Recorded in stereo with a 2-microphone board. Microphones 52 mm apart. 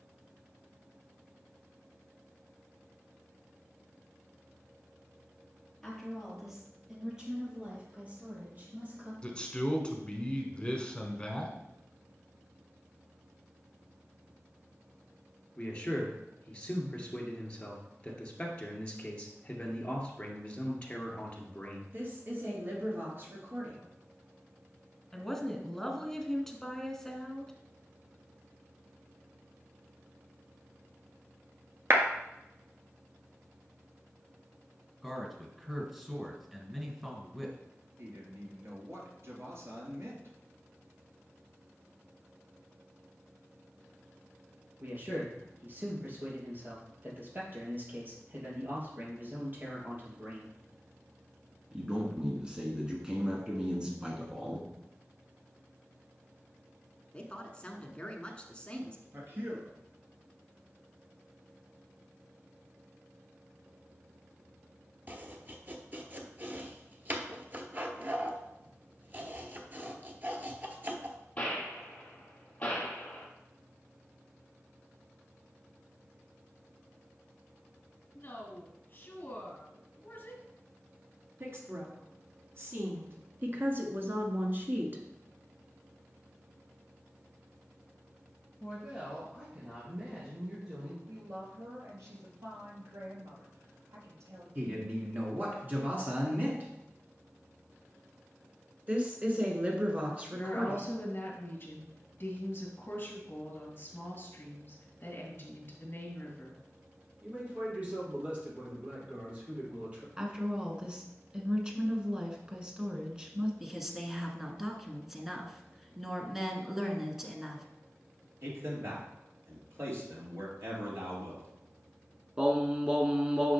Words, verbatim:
After all, this enrichment of life by storage must come. Is it still to be this and that? Reassured, he soon persuaded himself that the spectre in this case had been the offspring of his own terror-haunted brain. This is a LibriVox recording. And wasn't it lovely of him to buy us out? Guards with curved swords and many-thonged whip. He didn't even know what Javasan meant. Reassured, he soon persuaded himself that the spectre in this case had been the offspring of his own terror-haunted brain. You don't mean to say that you came after me in spite of all? They thought it sounded very much the same as Akira. No, sure. Was it? Fixborough. Seemed. Because it was on one sheet. Why, Belle, I cannot imagine you're doing. We love her, and she's a fine grandmother. I can tell you. He didn't even know what Javasan meant. This is a LibriVox recording. There are also in that region diggings of coarser gold on small streams that empty into the main river. You may find yourself molested by the blackguards who did will attract. After all, this enrichment of life by storage must... Because they have not documents enough, nor men learned enough. Take them back, and place them wherever thou wilt. Boom, boom, boom.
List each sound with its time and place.
5.8 s a woman speaking: 5° left (ahead or behind), 3.5 m; by 9.1 s 35° right (ahead or behind), 4.5 m
9.2 s a man speaking: 20° left (ahead or behind), 1.2 m
15.6 s a man speaking: 25° left (ahead or behind), 2 m
21.9 s a woman speaking: 45° right (ahead or behind), 3 m
25.1 s a woman speaking: 5° left (ahead or behind), 1.2 m
31.9 s a clap: 55° right (ahead or behind), 1.4 m
35.0 s a man speaking: 10° right (ahead or behind), 1.7 m
38.0 s a man speaking: 55° right (ahead or behind), 3 m
44.8 s a man speaking: 40° right (ahead or behind), 3 m
51.7 s a man speaking: 15° right (ahead or behind), 1.3 m
57.1 s a woman speaking: 20° left (ahead or behind), 1.1 m
59.1 s a man speaking: 45° right (ahead or behind), 2 m
65.1 s chopping: 35° right (ahead or behind), 1.0 m
71.4 s a gunshot: 30° left (ahead or behind), 2.5 m
78.2 s a woman speaking: 35° left (ahead or behind), 1.2 m
81.4 s a woman speaking: 50° right (ahead or behind), 2.5 m
83.4 s a woman speaking: 40° right (ahead or behind), 1.6 m
88.6 s a woman speaking: 15° right (ahead or behind), 2 m
91.1 s a woman speaking: 65° right (ahead or behind), 3 m
94.5 s a man speaking: 35° right (ahead or behind), 1.6 m
98.9 s a woman speaking: 30° right (ahead or behind), 1.8 m
100.3 s a woman speaking: 45° left (ahead or behind), 2.5 m
107.2 s a man speaking: 25° right (ahead or behind), 4.5 m
110.2 s a woman speaking: 15° right (ahead or behind), 1.6 m
113.6 s a woman speaking: 5° right (ahead or behind), 1.3 m
118.4 s a man speaking: 60° right (ahead or behind), 3 m
122.4 s singing: 20° right (ahead or behind), 0.8 m